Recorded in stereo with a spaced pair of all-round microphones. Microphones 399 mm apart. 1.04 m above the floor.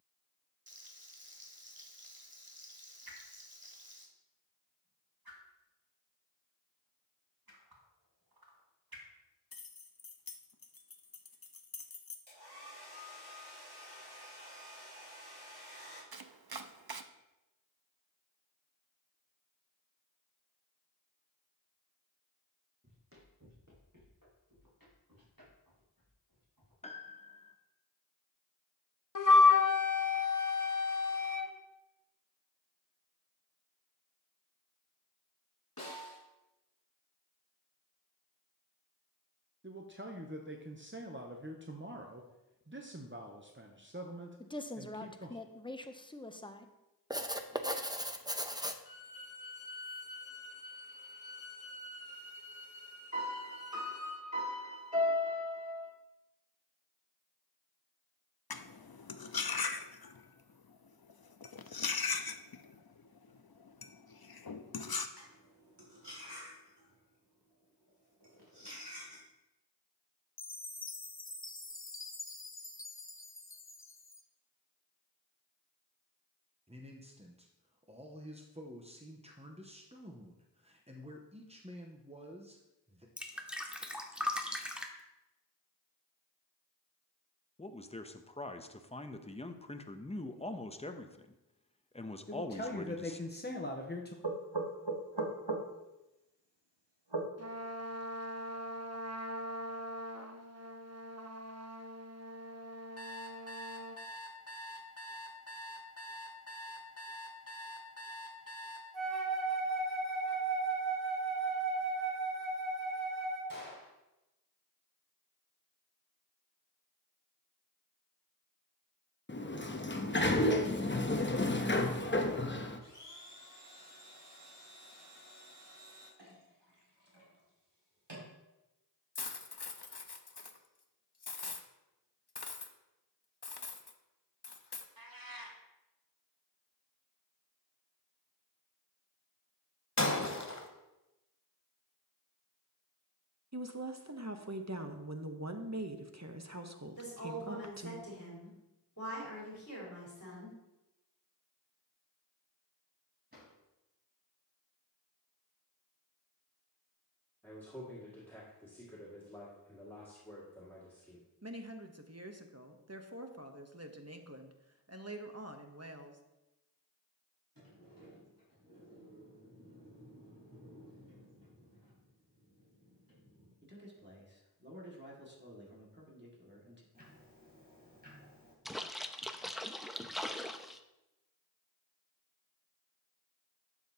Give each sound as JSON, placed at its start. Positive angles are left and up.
{"t": 0.7, "sound": "frying", "side_deg": -25, "distance_m": 1.5}
{"t": 3.1, "sound": "a whoosh", "side_deg": -60, "distance_m": 1.8}
{"t": 9.5, "sound": "keys jangling", "side_deg": 60, "distance_m": 0.7}
{"t": 12.3, "sound": "a hair dryer", "side_deg": -25, "distance_m": 5.5}
{"t": 16.1, "sound": "chopping", "side_deg": -65, "distance_m": 0.6}
{"t": 22.8, "sound": "running footsteps", "side_deg": -25, "distance_m": 2.5}
{"t": 26.8, "sound": "a piano", "side_deg": 15, "distance_m": 0.7}
{"t": 29.1, "sound": "a flute", "side_deg": 50, "distance_m": 0.7}
{"t": 35.8, "sound": "a snare drum", "side_deg": 60, "distance_m": 3.0}
{"t": 39.6, "sound": "a man speaking", "side_deg": -30, "distance_m": 0.7}
{"t": 44.4, "sound": "a woman speaking", "side_deg": 10, "distance_m": 0.6}
{"t": 47.1, "sound": "writing", "side_deg": -10, "distance_m": 0.5}
{"t": 48.8, "sound": "a violin", "side_deg": 25, "distance_m": 1.3}
{"t": 53.1, "sound": "a piano", "side_deg": -20, "distance_m": 5.5}
{"t": 58.5, "sound": "cutlery clinking", "side_deg": 65, "distance_m": 0.6}
{"t": 65.2, "sound": "cutlery clinking", "side_deg": -85, "distance_m": 2.5}
{"t": 70.4, "sound": "a chime", "side_deg": 30, "distance_m": 0.7}
{"t": 76.7, "sound": "a man speaking", "side_deg": -15, "distance_m": 0.8}
{"t": 83.2, "sound": "dripping", "side_deg": 0, "distance_m": 0.9}
{"t": 87.6, "sound": "a man speaking", "side_deg": 15, "distance_m": 0.6}
{"t": 92.3, "sound": "a man speaking", "side_deg": 25, "distance_m": 0.8}
{"t": 94.2, "sound": "knocking", "side_deg": -85, "distance_m": 1.0}
{"t": 97.4, "sound": "a trumpet", "side_deg": -40, "distance_m": 0.7}
{"t": 103.0, "sound": "an alarm clock", "side_deg": 35, "distance_m": 1.2}
{"t": 108.9, "sound": "a flute", "side_deg": 0, "distance_m": 2.5}
{"t": 113.5, "sound": "a gunshot", "side_deg": -55, "distance_m": 2.0}
{"t": 119.3, "sound": "a sliding door", "side_deg": 30, "distance_m": 0.8}
{"t": 122.8, "sound": "a blender", "side_deg": -80, "distance_m": 4.5}
{"t": 126.2, "sound": "a clink", "side_deg": -85, "distance_m": 2.0}
{"t": 129.2, "sound": "cutlery clinking", "side_deg": 75, "distance_m": 0.8}
{"t": 135.0, "sound": "a cat meowing", "side_deg": -55, "distance_m": 1.2}
{"t": 140.0, "sound": "breaking glass", "side_deg": 45, "distance_m": 1.2}
{"t": 143.5, "sound": "a woman speaking", "side_deg": -40, "distance_m": 0.8}
{"t": 147.0, "sound": "a woman speaking", "side_deg": 45, "distance_m": 4.0}
{"t": 153.3, "sound": "a drawer", "side_deg": -25, "distance_m": 4.0}
{"t": 157.4, "sound": "a man speaking", "side_deg": 5, "distance_m": 2.0}
{"t": 161.4, "sound": "a woman speaking", "side_deg": -40, "distance_m": 0.9}
{"t": 167.6, "sound": "a sliding door", "side_deg": -60, "distance_m": 4.5}
{"t": 173.6, "sound": "a man speaking", "side_deg": -25, "distance_m": 2.0}
{"t": 176.9, "sound": "ticking", "side_deg": -20, "distance_m": 2.5}
{"t": 178.7, "sound": "a splash", "side_deg": 0, "distance_m": 0.5}